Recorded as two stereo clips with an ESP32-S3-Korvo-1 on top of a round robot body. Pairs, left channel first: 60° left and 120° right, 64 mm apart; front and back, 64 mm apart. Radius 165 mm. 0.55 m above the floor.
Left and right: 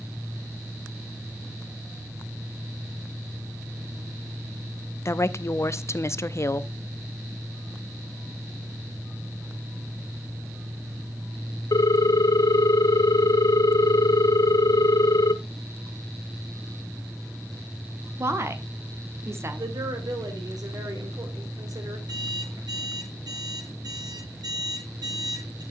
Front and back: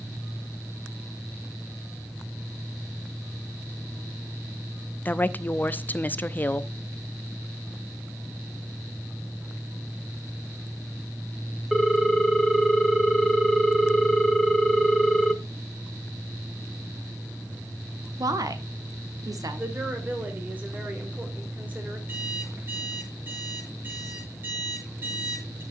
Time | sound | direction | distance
5.0 | a woman speaking | 50° left | 0.7 m
11.7 | a ringtone | 90° left | 0.5 m
18.2 | a woman speaking | 165° right | 1.3 m
19.6 | a woman speaking | 115° right | 3 m
22.1 | an alarm clock | 125° right | 6.5 m